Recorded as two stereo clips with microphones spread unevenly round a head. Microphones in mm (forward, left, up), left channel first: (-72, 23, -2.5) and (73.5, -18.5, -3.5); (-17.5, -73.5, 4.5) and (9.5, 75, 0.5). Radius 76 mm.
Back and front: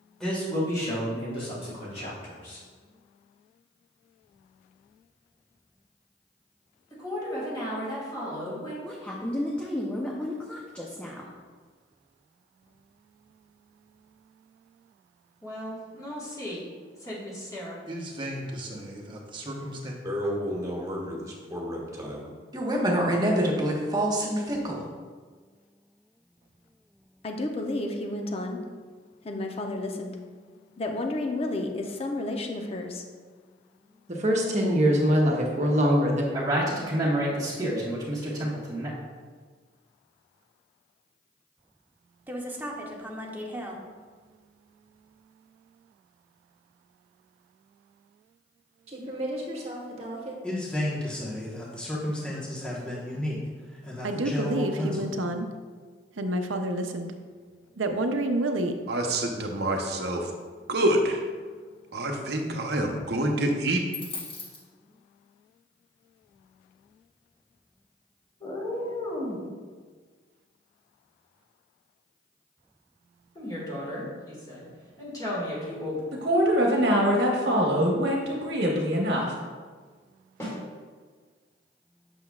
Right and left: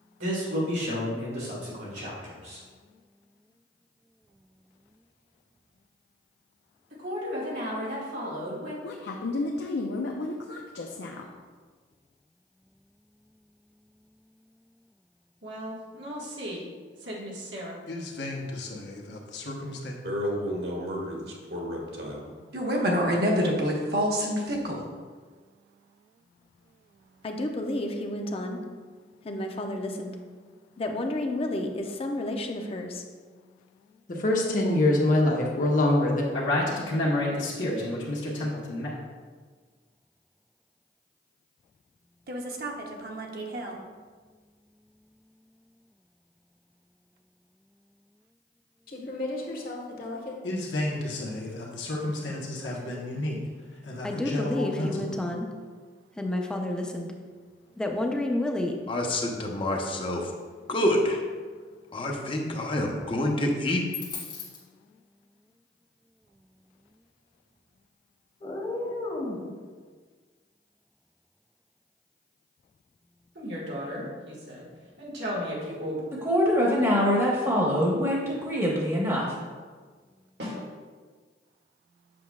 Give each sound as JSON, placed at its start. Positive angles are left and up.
{"t": 0.2, "sound": "a man speaking", "azimuth_deg": 80, "distance_m": 2.5}
{"t": 6.9, "sound": "a woman speaking", "azimuth_deg": 100, "distance_m": 2.5}
{"t": 8.8, "sound": "a woman speaking", "azimuth_deg": -115, "distance_m": 0.6}
{"t": 15.4, "sound": "a woman speaking", "azimuth_deg": 95, "distance_m": 1.6}
{"t": 17.9, "sound": "a man speaking", "azimuth_deg": -75, "distance_m": 1.0}
{"t": 20.0, "sound": "a man speaking", "azimuth_deg": 55, "distance_m": 1.6}
{"t": 22.5, "sound": "a woman speaking", "azimuth_deg": 50, "distance_m": 1.2}
{"t": 27.2, "sound": "a woman speaking", "azimuth_deg": -150, "distance_m": 0.6}
{"t": 34.1, "sound": "a woman speaking", "azimuth_deg": -60, "distance_m": 1.0}
{"t": 36.3, "sound": "a man speaking", "azimuth_deg": -85, "distance_m": 1.4}
{"t": 42.3, "sound": "a woman speaking", "azimuth_deg": 65, "distance_m": 0.9}
{"t": 48.9, "sound": "a woman speaking", "azimuth_deg": -65, "distance_m": 1.4}
{"t": 50.4, "sound": "a man speaking", "azimuth_deg": -110, "distance_m": 1.2}
{"t": 54.0, "sound": "a woman speaking", "azimuth_deg": -15, "distance_m": 0.6}
{"t": 58.9, "sound": "a man speaking", "azimuth_deg": -40, "distance_m": 0.8}
{"t": 63.9, "sound": "a dropped coin", "azimuth_deg": -155, "distance_m": 1.7}
{"t": 68.4, "sound": "a cat meowing", "azimuth_deg": -140, "distance_m": 1.6}
{"t": 73.3, "sound": "a woman speaking", "azimuth_deg": 100, "distance_m": 1.8}
{"t": 76.1, "sound": "a woman speaking", "azimuth_deg": 10, "distance_m": 1.0}
{"t": 80.4, "sound": "a snare drum", "azimuth_deg": 95, "distance_m": 2.0}